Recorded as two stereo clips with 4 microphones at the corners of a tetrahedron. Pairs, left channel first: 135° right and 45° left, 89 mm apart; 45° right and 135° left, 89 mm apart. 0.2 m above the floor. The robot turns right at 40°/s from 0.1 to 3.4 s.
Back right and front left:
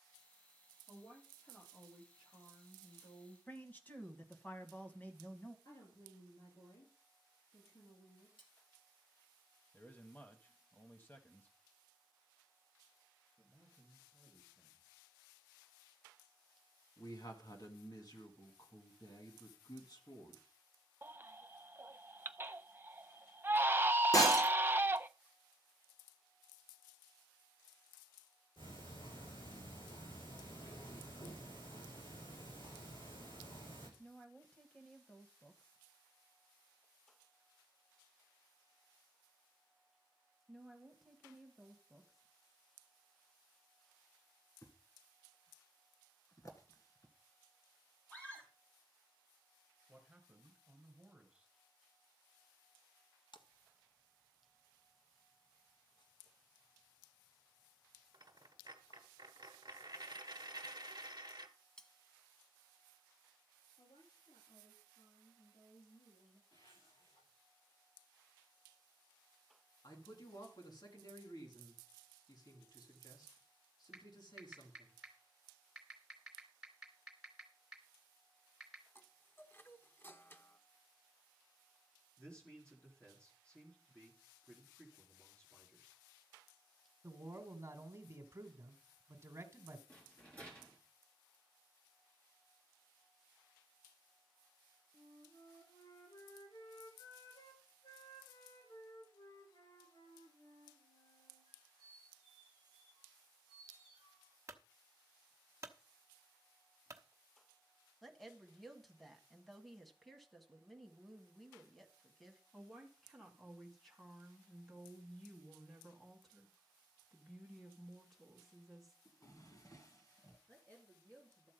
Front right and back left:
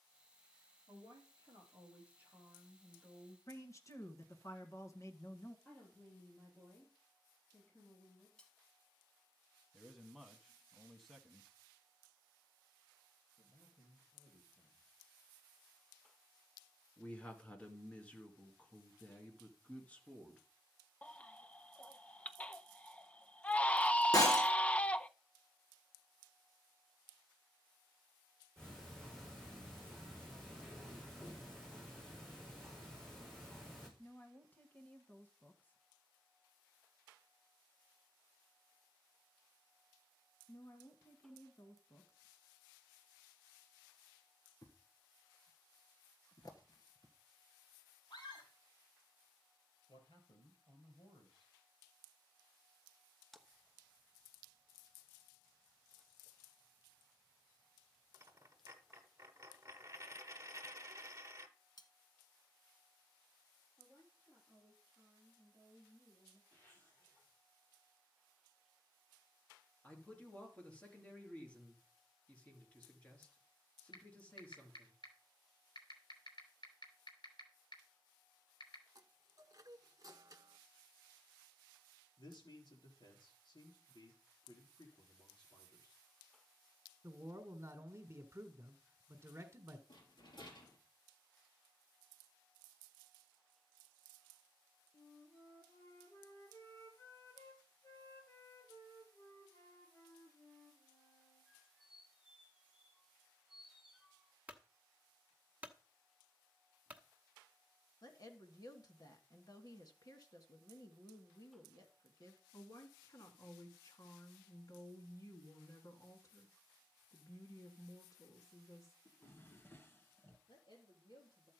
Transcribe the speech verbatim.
A wife cannot always charm, indulge. Strange, too, that the fireballs made no noise. I don't blame you, my boy, said Colonel Winwood. There isn't much, only seconds. The mountains always come. We have had a miserable cold day, but good sport. No, I won't take any of those books. No, I won't take any of those books. What happened on the Horus? A wife cannot always charm and indulge you on the festival. I put you off with a secondary reason, he seemed to suggest, simply to say something. This means of defense seems to be pretty frequent among spiders. The war will not only be approved of, but directed by... Let Edward yield to that, and though he has pierced us with many wounds, we will yet forgive him. A wife cannot always charm, and though you will never alter. The beauty of mortals is as... Let Edward yield to that.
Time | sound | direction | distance
0.9 | a woman speaking | 150° left | 7.5 m
3.5 | a man speaking | 75° right | 1.7 m
5.7 | a woman speaking | 110° right | 4.5 m
8.4 | cutlery clinking | 125° right | 2.5 m
9.7 | a man speaking | 135° right | 1.0 m
13.4 | a man speaking | 70° right | 4.5 m
17.0 | a man speaking | 115° right | 2 m
21.0 | a baby crying | 10° left | 0.5 m
24.1 | breaking glass | 90° right | 2.5 m
28.6 | ticking | 130° right | 7 m
34.0 | a woman speaking | 80° right | 1.1 m
40.5 | a woman speaking | 45° right | 1.2 m
44.6 | a thud | 85° right | 1.8 m
48.1 | a scream | 65° right | 6.5 m
49.9 | a man speaking | 40° right | 3 m
53.3 | a splash | 130° right | 1.0 m
58.1 | a dropped coin | 80° left | 1.1 m
61.8 | cutlery clinking | 55° right | 0.9 m
63.8 | a woman speaking | 110° right | 9 m
66.5 | a zipper | 115° right | 9 m
69.8 | a man speaking | 115° right | 3 m
73.9 | typing on a keyboard | 40° right | 3 m
79.0 | a chime | 170° left | 0.9 m
82.2 | a man speaking | 60° right | 4 m
87.0 | a man speaking | 90° left | 1.5 m
89.9 | a rattle | 65° right | 4 m
94.9 | a flute | 100° right | 2.5 m
101.5 | a squeak | 145° right | 6.5 m
104.5 | a clunk | 75° left | 1.1 m
108.0 | a woman speaking | 50° right | 1.4 m
112.5 | a woman speaking | 50° right | 2 m
119.0 | a drawer | 100° right | 1.3 m
120.5 | a woman speaking | 65° right | 3.5 m